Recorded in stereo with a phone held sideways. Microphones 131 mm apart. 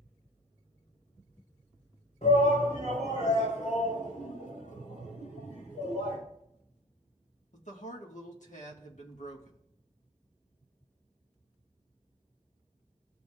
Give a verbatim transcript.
The heart of little Tad had been broken.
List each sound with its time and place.
2.2 s a shout: 60° left (ahead or behind), 4.5 m; by 6.2 s 65° left (ahead or behind), 9.5 m
7.5 s a man speaking: 70° left (ahead or behind), 1.4 m